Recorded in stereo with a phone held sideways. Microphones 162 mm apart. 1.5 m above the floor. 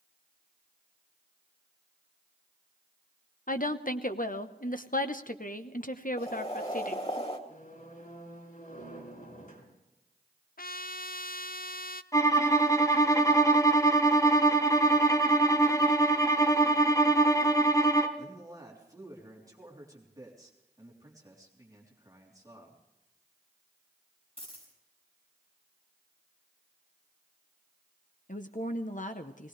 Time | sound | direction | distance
3.5 | a woman speaking | 60° left (ahead or behind) | 1.0 m
6.2 | boiling | 40° left (ahead or behind) | 2 m
7.5 | a squeak | 60° left (ahead or behind) | 3.5 m
10.6 | a trumpet | 65° left (ahead or behind) | 0.5 m
12.1 | a violin | 20° left (ahead or behind) | 1.8 m
18.2 | a man speaking | 20° right (ahead or behind) | 3.5 m
24.4 | a dropped coin | 35° left (ahead or behind) | 5.5 m
28.3 | a woman speaking | 55° left (ahead or behind) | 0.8 m